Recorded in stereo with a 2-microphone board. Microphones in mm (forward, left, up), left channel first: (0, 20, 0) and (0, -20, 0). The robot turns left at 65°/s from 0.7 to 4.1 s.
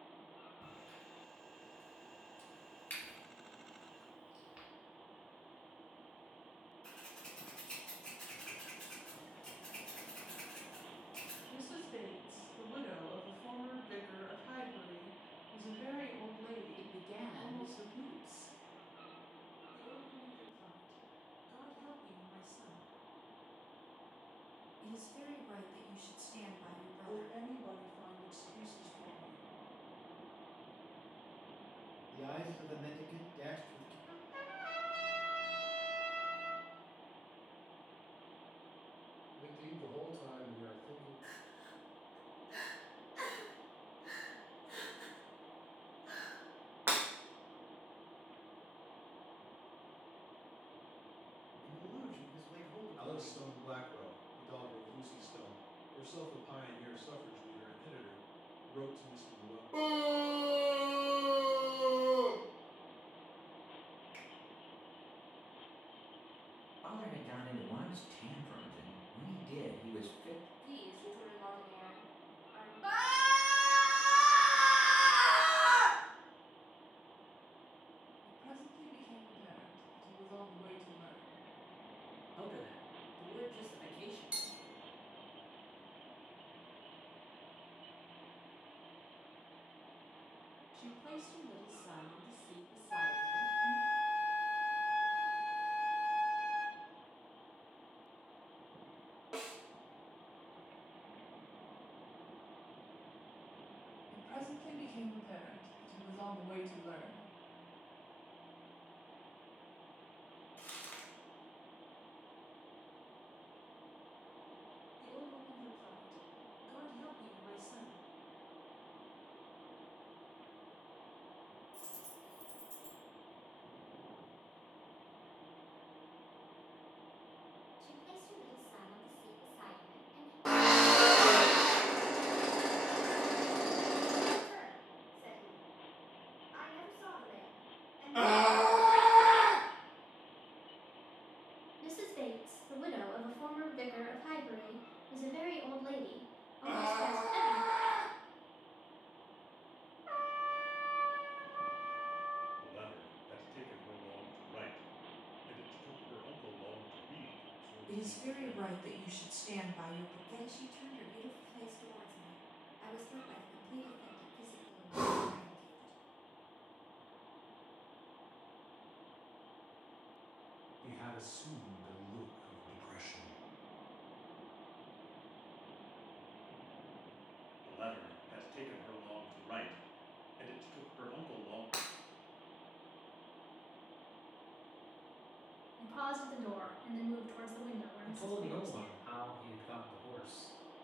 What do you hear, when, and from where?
0.6 s a crack: 20° right (ahead or behind), 1.0 m
6.8 s scissors: 15° left (ahead or behind), 1.4 m
11.5 s a woman speaking: 45° right (ahead or behind), 1.9 m
16.8 s a woman speaking: 5° right (ahead or behind), 0.8 m
19.7 s a woman speaking: 20° right (ahead or behind), 1.3 m
24.8 s a woman speaking: 45° right (ahead or behind), 1.9 m
27.1 s a woman speaking: 15° right (ahead or behind), 0.8 m
32.1 s a man speaking: 35° right (ahead or behind), 0.8 m
34.1 s a trumpet: 25° right (ahead or behind), 1.5 m
39.4 s a man speaking: 20° right (ahead or behind), 1.7 m
41.2 s crying: 5° left (ahead or behind), 1.0 m
46.9 s breaking glass: 60° right (ahead or behind), 0.8 m
51.6 s a man speaking: 10° right (ahead or behind), 0.9 m
53.0 s a man speaking: 15° right (ahead or behind), 1.2 m
59.7 s a scream: 45° right (ahead or behind), 1.4 m
64.1 s a finger snap: 50° right (ahead or behind), 1.2 m
66.8 s a man speaking: 35° left (ahead or behind), 0.9 m
70.6 s a woman speaking: 45° right (ahead or behind), 1.6 m
72.8 s a shout: 15° right (ahead or behind), 0.7 m
78.2 s a woman speaking: 20° right (ahead or behind), 0.7 m
82.4 s a man speaking: 20° right (ahead or behind), 0.7 m
84.3 s a bell: 30° right (ahead or behind), 0.6 m
90.7 s a woman speaking: 15° right (ahead or behind), 0.7 m
92.9 s a flute: 20° right (ahead or behind), 1.0 m
99.3 s a snare drum: 10° right (ahead or behind), 0.7 m
104.1 s a woman speaking: 25° left (ahead or behind), 0.9 m
110.6 s crumpling: 55° left (ahead or behind), 0.6 m
115.0 s a woman speaking: 15° right (ahead or behind), 1.8 m
121.7 s a dropped coin: 5° left (ahead or behind), 1.7 m
127.8 s a woman speaking: 5° right (ahead or behind), 1.7 m
130.4 s a drill: 5° left (ahead or behind), 0.9 m
134.4 s a woman speaking: 40° right (ahead or behind), 1.6 m
138.1 s a scream: 10° right (ahead or behind), 2.0 m
141.8 s a woman speaking: 20° left (ahead or behind), 0.7 m
146.6 s a scream: 30° right (ahead or behind), 1.1 m
150.1 s a trumpet: 60° right (ahead or behind), 0.6 m
152.6 s a man speaking: 20° left (ahead or behind), 0.9 m
157.9 s a woman speaking: 5° right (ahead or behind), 1.5 m
160.3 s a woman speaking: centre (ahead or behind), 1.4 m
164.9 s breathing: 25° right (ahead or behind), 0.9 m
170.8 s a man speaking: 15° right (ahead or behind), 1.3 m
177.7 s a man speaking: 20° right (ahead or behind), 0.7 m
181.7 s breaking glass: 30° left (ahead or behind), 0.9 m
185.8 s a woman speaking: 15° right (ahead or behind), 0.8 m
188.0 s a man speaking: 25° left (ahead or behind), 0.9 m